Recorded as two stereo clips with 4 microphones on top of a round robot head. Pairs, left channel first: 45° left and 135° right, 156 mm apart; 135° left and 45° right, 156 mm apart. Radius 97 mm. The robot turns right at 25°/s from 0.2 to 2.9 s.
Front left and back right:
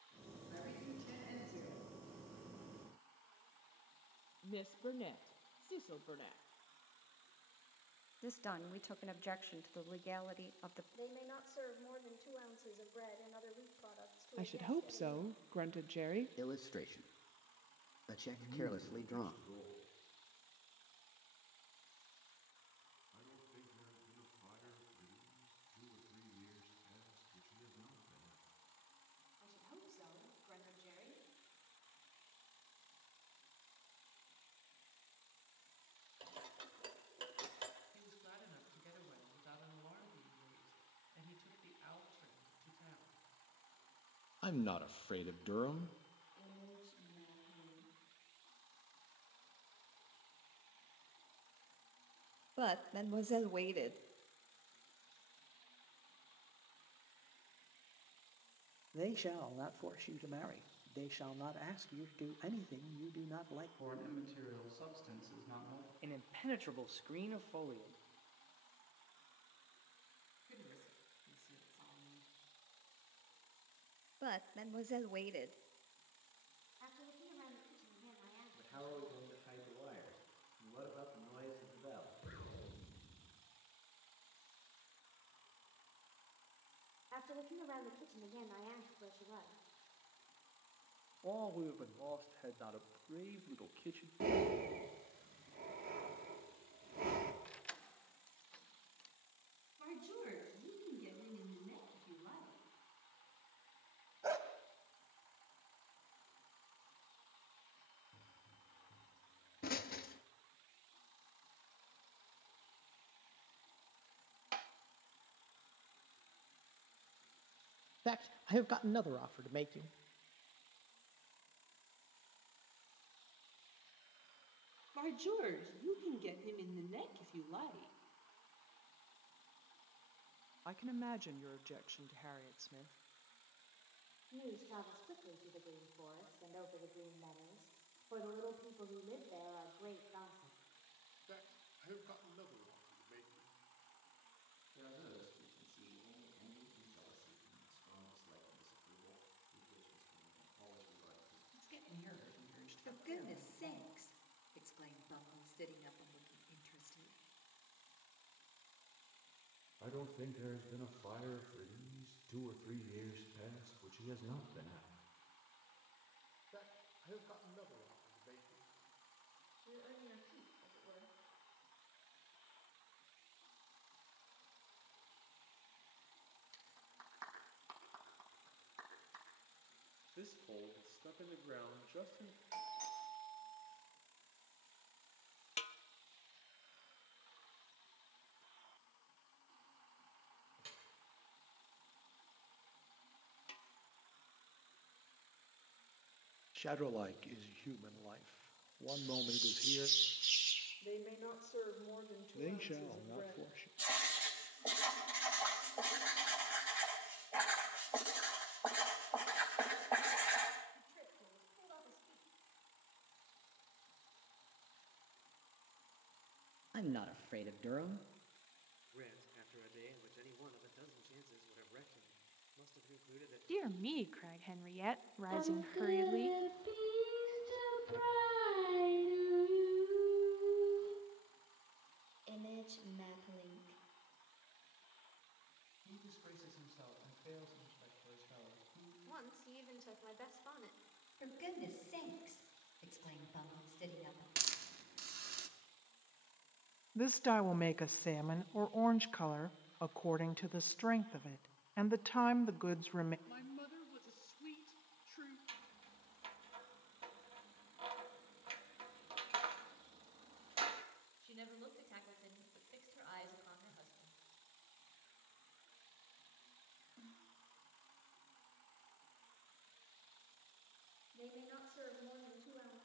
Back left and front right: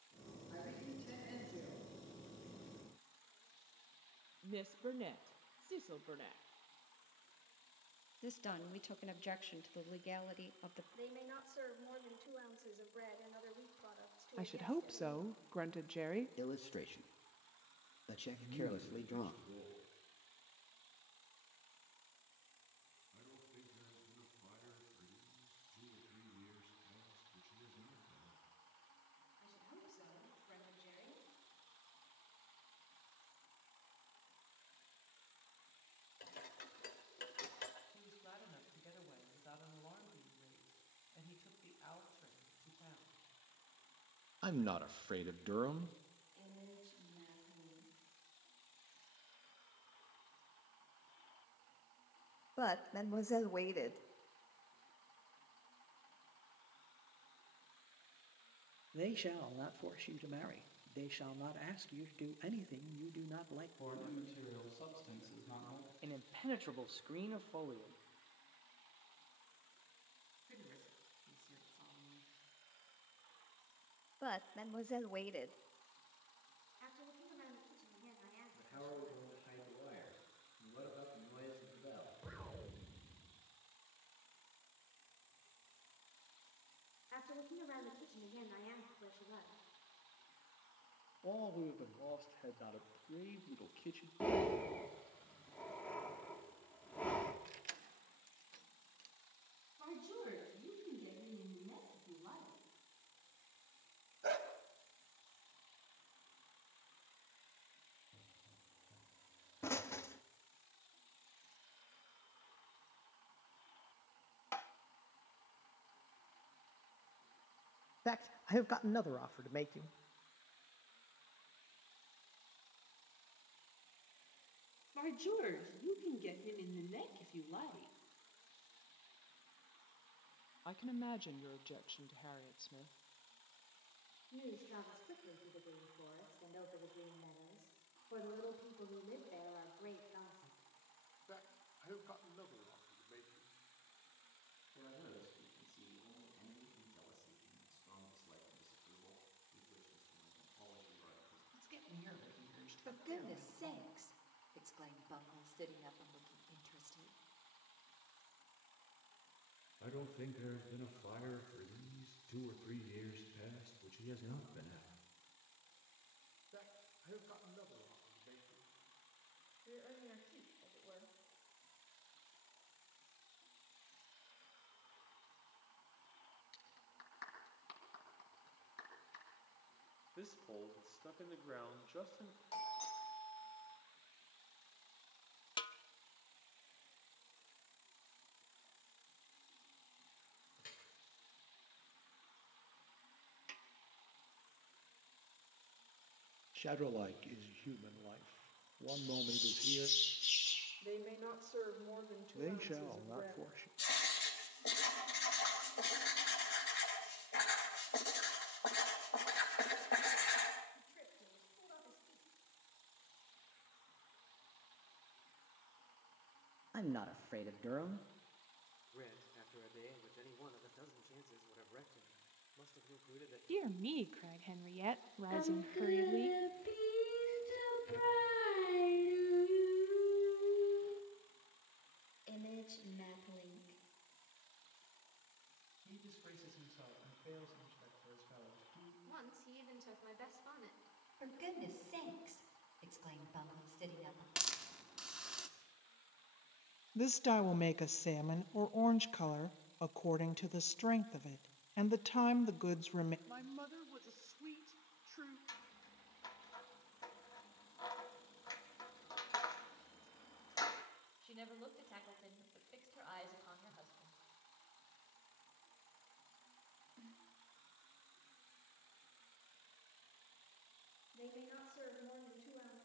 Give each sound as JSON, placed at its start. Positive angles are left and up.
{"t": 0.5, "sound": "a woman speaking", "azimuth_deg": -155, "distance_m": 9.0}
{"t": 4.4, "sound": "a woman speaking", "azimuth_deg": 0, "distance_m": 0.8}
{"t": 8.2, "sound": "a woman speaking", "azimuth_deg": 115, "distance_m": 1.1}
{"t": 10.9, "sound": "a woman speaking", "azimuth_deg": -25, "distance_m": 3.0}
{"t": 14.4, "sound": "a woman speaking", "azimuth_deg": -125, "distance_m": 0.6}
{"t": 16.4, "sound": "a man speaking", "azimuth_deg": 105, "distance_m": 1.0}
{"t": 18.3, "sound": "a man speaking", "azimuth_deg": -30, "distance_m": 7.0}
{"t": 23.1, "sound": "a man speaking", "azimuth_deg": -60, "distance_m": 7.0}
{"t": 29.4, "sound": "a woman speaking", "azimuth_deg": 150, "distance_m": 7.5}
{"t": 36.2, "sound": "dishes clattering", "azimuth_deg": 165, "distance_m": 2.5}
{"t": 37.9, "sound": "a woman speaking", "azimuth_deg": -150, "distance_m": 5.0}
{"t": 44.4, "sound": "a man speaking", "azimuth_deg": 5, "distance_m": 0.8}
{"t": 46.4, "sound": "a woman speaking", "azimuth_deg": -10, "distance_m": 6.0}
{"t": 52.6, "sound": "a woman speaking", "azimuth_deg": -160, "distance_m": 1.1}
{"t": 58.9, "sound": "a man speaking", "azimuth_deg": -65, "distance_m": 1.1}
{"t": 63.8, "sound": "a man speaking", "azimuth_deg": -175, "distance_m": 6.0}
{"t": 66.0, "sound": "a man speaking", "azimuth_deg": -95, "distance_m": 1.2}
{"t": 70.5, "sound": "a woman speaking", "azimuth_deg": -85, "distance_m": 6.5}
{"t": 74.2, "sound": "a woman speaking", "azimuth_deg": -140, "distance_m": 0.9}
{"t": 76.8, "sound": "a woman speaking", "azimuth_deg": -75, "distance_m": 6.5}
{"t": 78.5, "sound": "a man speaking", "azimuth_deg": 165, "distance_m": 9.5}
{"t": 82.2, "sound": "an explosion", "azimuth_deg": 40, "distance_m": 2.5}
{"t": 87.1, "sound": "a woman speaking", "azimuth_deg": 155, "distance_m": 2.5}
{"t": 91.2, "sound": "a man speaking", "azimuth_deg": 150, "distance_m": 1.4}
{"t": 94.2, "sound": "breathing", "azimuth_deg": -145, "distance_m": 2.5}
{"t": 97.5, "sound": "keys jangling", "azimuth_deg": -40, "distance_m": 0.7}
{"t": 99.8, "sound": "a woman speaking", "azimuth_deg": -110, "distance_m": 8.0}
{"t": 104.2, "sound": "a dog barking", "azimuth_deg": -65, "distance_m": 1.8}
{"t": 108.1, "sound": "a pop", "azimuth_deg": 65, "distance_m": 0.7}
{"t": 114.5, "sound": "tapping", "azimuth_deg": -150, "distance_m": 0.6}
{"t": 118.0, "sound": "a man speaking", "azimuth_deg": -160, "distance_m": 0.5}
{"t": 125.0, "sound": "a woman speaking", "azimuth_deg": 175, "distance_m": 2.0}
{"t": 130.7, "sound": "a woman speaking", "azimuth_deg": 165, "distance_m": 0.8}
{"t": 134.3, "sound": "a woman speaking", "azimuth_deg": 160, "distance_m": 3.0}
{"t": 141.3, "sound": "a man speaking", "azimuth_deg": -150, "distance_m": 2.5}
{"t": 144.8, "sound": "a man speaking", "azimuth_deg": -155, "distance_m": 8.0}
{"t": 151.5, "sound": "a woman speaking", "azimuth_deg": -5, "distance_m": 5.5}
{"t": 152.8, "sound": "a woman speaking", "azimuth_deg": 25, "distance_m": 2.5}
{"t": 159.8, "sound": "a man speaking", "azimuth_deg": 155, "distance_m": 3.0}
{"t": 166.5, "sound": "a man speaking", "azimuth_deg": -50, "distance_m": 3.5}
{"t": 169.7, "sound": "a woman speaking", "azimuth_deg": -130, "distance_m": 3.5}
{"t": 176.5, "sound": "a clap", "azimuth_deg": 155, "distance_m": 5.5}
{"t": 180.2, "sound": "a man speaking", "azimuth_deg": -130, "distance_m": 1.8}
{"t": 182.5, "sound": "a doorbell", "azimuth_deg": -170, "distance_m": 4.0}
{"t": 185.6, "sound": "a snare drum", "azimuth_deg": 80, "distance_m": 0.7}
{"t": 190.6, "sound": "dripping", "azimuth_deg": 170, "distance_m": 4.0}
{"t": 193.5, "sound": "a snare drum", "azimuth_deg": -10, "distance_m": 1.1}
{"t": 196.6, "sound": "a man speaking", "azimuth_deg": -50, "distance_m": 1.2}
{"t": 198.9, "sound": "a bird", "azimuth_deg": -175, "distance_m": 3.0}
{"t": 200.8, "sound": "a woman speaking", "azimuth_deg": 0, "distance_m": 2.5}
{"t": 202.3, "sound": "a man speaking", "azimuth_deg": 25, "distance_m": 1.1}
{"t": 203.8, "sound": "writing", "azimuth_deg": 145, "distance_m": 4.5}
{"t": 210.8, "sound": "a woman speaking", "azimuth_deg": 170, "distance_m": 4.5}
{"t": 216.7, "sound": "a man speaking", "azimuth_deg": -115, "distance_m": 0.9}
{"t": 218.9, "sound": "a man speaking", "azimuth_deg": -150, "distance_m": 2.5}
{"t": 223.5, "sound": "a woman speaking", "azimuth_deg": -45, "distance_m": 0.8}
{"t": 225.3, "sound": "singing", "azimuth_deg": 165, "distance_m": 1.4}
{"t": 232.3, "sound": "a woman speaking", "azimuth_deg": 175, "distance_m": 3.5}
{"t": 235.8, "sound": "a man speaking", "azimuth_deg": -85, "distance_m": 6.5}
{"t": 239.1, "sound": "a woman speaking", "azimuth_deg": -40, "distance_m": 3.0}
{"t": 241.2, "sound": "a woman speaking", "azimuth_deg": 0, "distance_m": 5.0}
{"t": 244.4, "sound": "a hiss", "azimuth_deg": -130, "distance_m": 1.6}
{"t": 246.9, "sound": "a woman speaking", "azimuth_deg": 120, "distance_m": 0.7}
{"t": 253.3, "sound": "a woman speaking", "azimuth_deg": 30, "distance_m": 1.7}
{"t": 255.5, "sound": "scissors", "azimuth_deg": -170, "distance_m": 1.4}
{"t": 261.2, "sound": "a woman speaking", "azimuth_deg": -130, "distance_m": 4.5}
{"t": 267.0, "sound": "a snare drum", "azimuth_deg": -75, "distance_m": 4.0}
{"t": 271.1, "sound": "a woman speaking", "azimuth_deg": -170, "distance_m": 9.0}